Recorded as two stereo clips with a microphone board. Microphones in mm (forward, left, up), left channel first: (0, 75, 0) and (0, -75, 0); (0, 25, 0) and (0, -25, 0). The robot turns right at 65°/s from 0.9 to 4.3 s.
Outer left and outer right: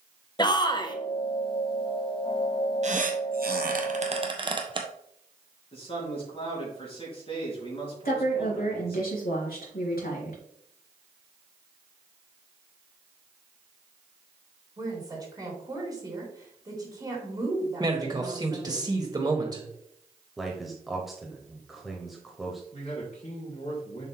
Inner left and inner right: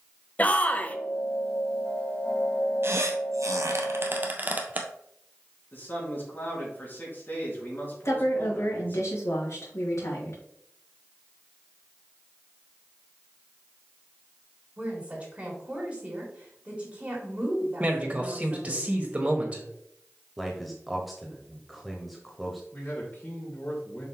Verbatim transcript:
Die! The sun was clouded for six days. We must... Supper over and dishes washed, we retired. We're in such cramped quarters here that you can't move. Merdikov seemed to seize the moment. Life is obstinate and clings close. We had a keen north wind.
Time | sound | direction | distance
0.4 | a shout | 30° left (ahead or behind) | 1.0 m
2.8 | a squeak | 50° right (ahead or behind) | 1.2 m
5.7 | a man speaking | 40° left (ahead or behind) | 4 m
8.1 | a woman speaking | 75° left (ahead or behind) | 4 m
14.8 | a woman speaking | 25° right (ahead or behind) | 4 m
17.8 | a man speaking | 25° right (ahead or behind) | 1.3 m
20.4 | a man speaking | centre (ahead or behind) | 1.1 m
22.7 | a man speaking | 50° left (ahead or behind) | 3 m